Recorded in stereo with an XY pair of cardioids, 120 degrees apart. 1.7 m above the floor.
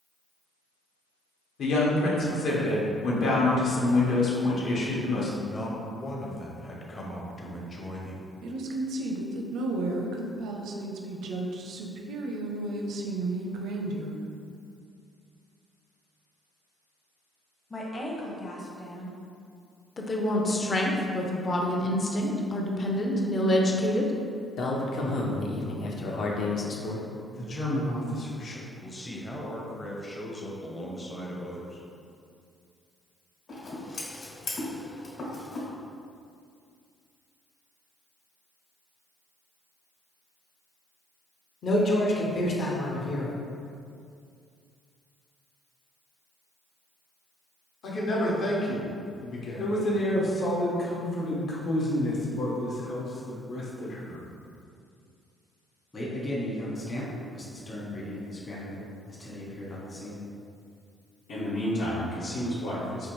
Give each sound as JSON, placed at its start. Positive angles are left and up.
{"t": 1.6, "sound": "a woman speaking", "azimuth_deg": 60, "distance_m": 1.0}
{"t": 5.5, "sound": "a man speaking", "azimuth_deg": 30, "distance_m": 0.8}
{"t": 8.4, "sound": "a woman speaking", "azimuth_deg": -70, "distance_m": 0.5}
{"t": 17.7, "sound": "a woman speaking", "azimuth_deg": 20, "distance_m": 0.7}
{"t": 20.0, "sound": "a woman speaking", "azimuth_deg": 30, "distance_m": 0.6}
{"t": 24.6, "sound": "a man speaking", "azimuth_deg": 55, "distance_m": 0.7}
{"t": 27.3, "sound": "a man speaking", "azimuth_deg": 40, "distance_m": 1.0}
{"t": 28.8, "sound": "a man speaking", "azimuth_deg": 15, "distance_m": 0.7}
{"t": 33.5, "sound": "scissors", "azimuth_deg": 50, "distance_m": 1.3}
{"t": 41.6, "sound": "a man speaking", "azimuth_deg": 50, "distance_m": 0.9}
{"t": 47.8, "sound": "a man speaking", "azimuth_deg": 60, "distance_m": 1.0}
{"t": 49.6, "sound": "a man speaking", "azimuth_deg": 60, "distance_m": 1.2}
{"t": 55.9, "sound": "a man speaking", "azimuth_deg": 25, "distance_m": 1.0}
{"t": 61.3, "sound": "a man speaking", "azimuth_deg": 70, "distance_m": 1.2}